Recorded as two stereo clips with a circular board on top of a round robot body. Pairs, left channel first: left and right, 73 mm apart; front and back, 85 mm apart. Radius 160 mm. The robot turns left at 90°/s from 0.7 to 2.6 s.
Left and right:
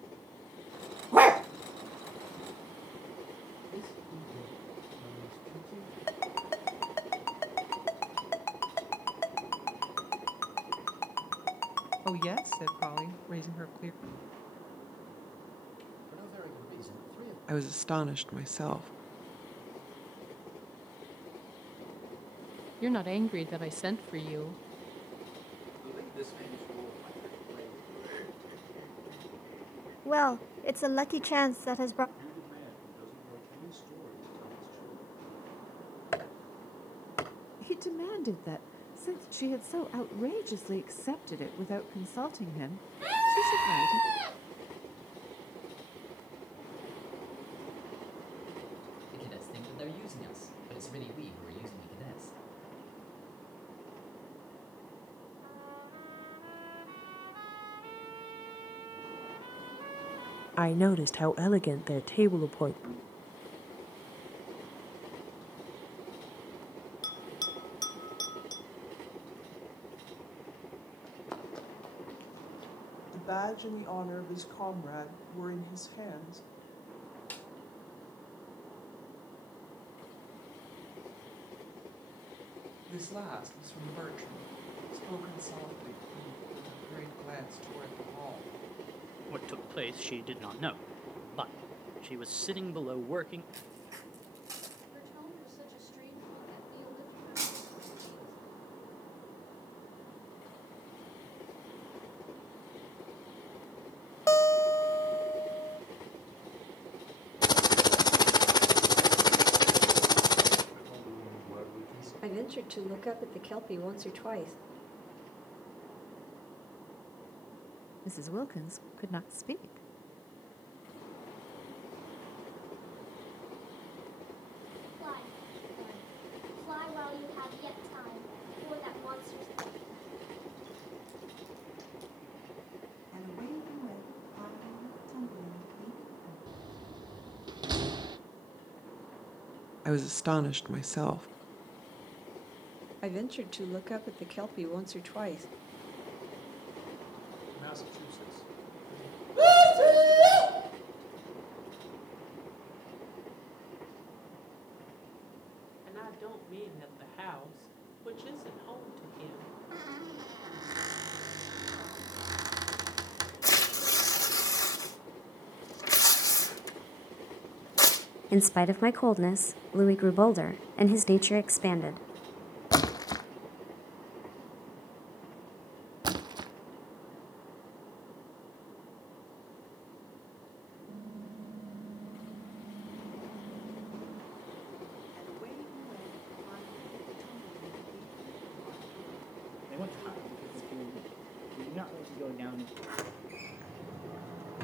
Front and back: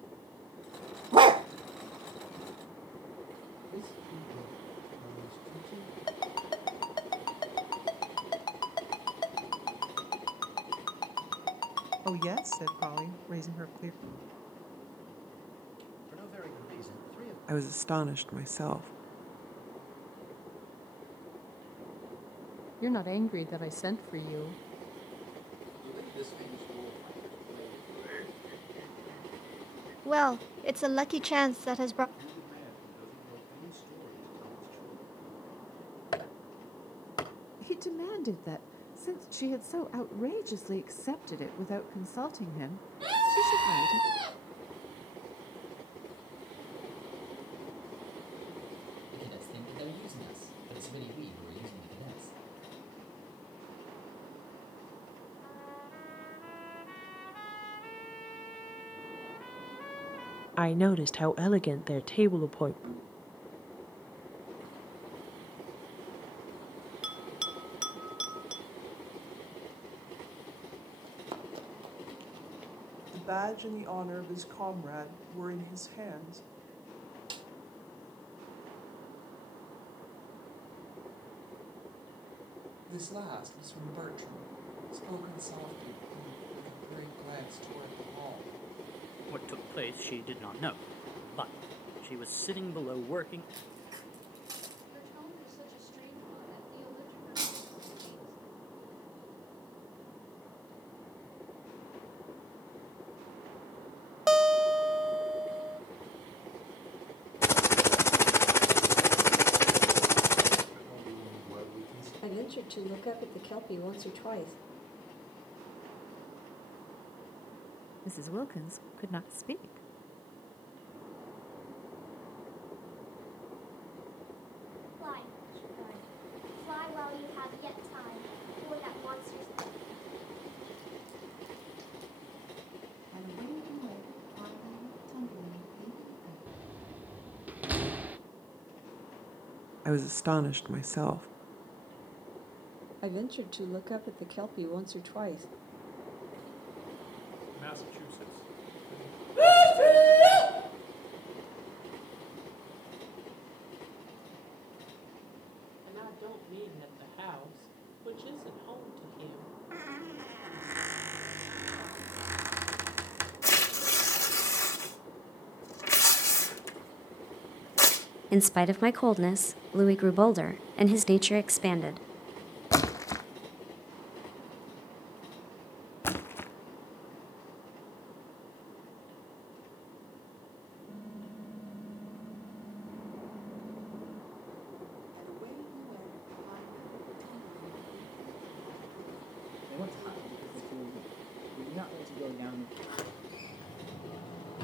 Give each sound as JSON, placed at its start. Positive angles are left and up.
{"t": 1.1, "sound": "a dog barking", "azimuth_deg": -150, "distance_m": 1.0}
{"t": 3.7, "sound": "a man speaking", "azimuth_deg": -160, "distance_m": 9.5}
{"t": 6.1, "sound": "a ringtone", "azimuth_deg": 35, "distance_m": 1.1}
{"t": 12.1, "sound": "a woman speaking", "azimuth_deg": 150, "distance_m": 0.8}
{"t": 14.0, "sound": "a cupboard door", "azimuth_deg": 175, "distance_m": 3.0}
{"t": 16.1, "sound": "a man speaking", "azimuth_deg": -80, "distance_m": 4.0}
{"t": 17.5, "sound": "a woman speaking", "azimuth_deg": -155, "distance_m": 0.6}
{"t": 22.8, "sound": "a woman speaking", "azimuth_deg": -10, "distance_m": 0.9}
{"t": 25.8, "sound": "a man speaking", "azimuth_deg": -155, "distance_m": 8.5}
{"t": 27.9, "sound": "laughter", "azimuth_deg": -110, "distance_m": 4.0}
{"t": 30.1, "sound": "a woman speaking", "azimuth_deg": 105, "distance_m": 0.6}
{"t": 32.2, "sound": "a man speaking", "azimuth_deg": -120, "distance_m": 6.0}
{"t": 36.1, "sound": "chopping", "azimuth_deg": 35, "distance_m": 3.0}
{"t": 37.6, "sound": "a woman speaking", "azimuth_deg": 45, "distance_m": 0.7}
{"t": 43.0, "sound": "a scream", "azimuth_deg": -155, "distance_m": 6.5}
{"t": 49.1, "sound": "a man speaking", "azimuth_deg": 170, "distance_m": 4.5}
{"t": 55.4, "sound": "a trumpet", "azimuth_deg": -85, "distance_m": 4.5}
{"t": 60.6, "sound": "a woman speaking", "azimuth_deg": 65, "distance_m": 0.6}
{"t": 62.8, "sound": "knocking", "azimuth_deg": 180, "distance_m": 3.5}
{"t": 67.0, "sound": "a bell", "azimuth_deg": 100, "distance_m": 1.7}
{"t": 71.0, "sound": "running footsteps", "azimuth_deg": 175, "distance_m": 2.5}
{"t": 73.1, "sound": "a woman speaking", "azimuth_deg": 125, "distance_m": 2.0}
{"t": 77.3, "sound": "a snare drum", "azimuth_deg": 160, "distance_m": 1.5}
{"t": 82.9, "sound": "a woman speaking", "azimuth_deg": -165, "distance_m": 4.0}
{"t": 89.3, "sound": "a man speaking", "azimuth_deg": -30, "distance_m": 1.0}
{"t": 93.5, "sound": "a crack", "azimuth_deg": -135, "distance_m": 10.0}
{"t": 94.9, "sound": "a woman speaking", "azimuth_deg": -130, "distance_m": 5.5}
{"t": 97.3, "sound": "breaking glass", "azimuth_deg": -140, "distance_m": 7.0}
{"t": 104.3, "sound": "a guitar", "azimuth_deg": 100, "distance_m": 1.1}
{"t": 107.4, "sound": "typing on a keyboard", "azimuth_deg": 60, "distance_m": 0.6}
{"t": 110.7, "sound": "a man speaking", "azimuth_deg": -125, "distance_m": 7.5}
{"t": 112.2, "sound": "a woman speaking", "azimuth_deg": -15, "distance_m": 2.5}
{"t": 118.0, "sound": "a woman speaking", "azimuth_deg": 50, "distance_m": 0.7}
{"t": 125.0, "sound": "a woman speaking", "azimuth_deg": -120, "distance_m": 6.5}
{"t": 129.6, "sound": "frying", "azimuth_deg": -125, "distance_m": 8.5}
{"t": 133.1, "sound": "a woman speaking", "azimuth_deg": -145, "distance_m": 6.0}
{"t": 136.5, "sound": "a door slam", "azimuth_deg": -110, "distance_m": 1.1}
{"t": 139.8, "sound": "a woman speaking", "azimuth_deg": -165, "distance_m": 0.7}
{"t": 143.0, "sound": "a woman speaking", "azimuth_deg": -175, "distance_m": 1.6}
{"t": 147.6, "sound": "a woman speaking", "azimuth_deg": 65, "distance_m": 2.5}
{"t": 149.3, "sound": "a scream", "azimuth_deg": -65, "distance_m": 5.0}
{"t": 155.9, "sound": "a woman speaking", "azimuth_deg": 180, "distance_m": 2.5}
{"t": 159.7, "sound": "a squeak", "azimuth_deg": -120, "distance_m": 1.2}
{"t": 163.4, "sound": "tearing paper", "azimuth_deg": 55, "distance_m": 2.5}
{"t": 168.3, "sound": "a woman speaking", "azimuth_deg": 95, "distance_m": 0.8}
{"t": 172.7, "sound": "a splash", "azimuth_deg": 55, "distance_m": 0.6}
{"t": 176.0, "sound": "a splash", "azimuth_deg": -65, "distance_m": 0.6}
{"t": 180.9, "sound": "typing on a keyboard", "azimuth_deg": -75, "distance_m": 2.0}
{"t": 185.1, "sound": "a woman speaking", "azimuth_deg": 175, "distance_m": 3.5}
{"t": 189.7, "sound": "a man speaking", "azimuth_deg": -155, "distance_m": 1.7}
{"t": 192.8, "sound": "a sliding door", "azimuth_deg": -30, "distance_m": 2.0}